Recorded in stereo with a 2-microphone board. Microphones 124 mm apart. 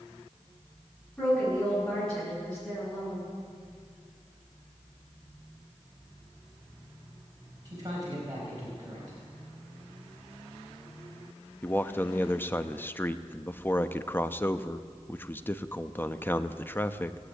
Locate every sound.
1.2 s a woman speaking: 5° left (ahead or behind), 7 m
7.7 s a man speaking: 30° right (ahead or behind), 4.5 m
11.6 s a man speaking: 20° left (ahead or behind), 0.6 m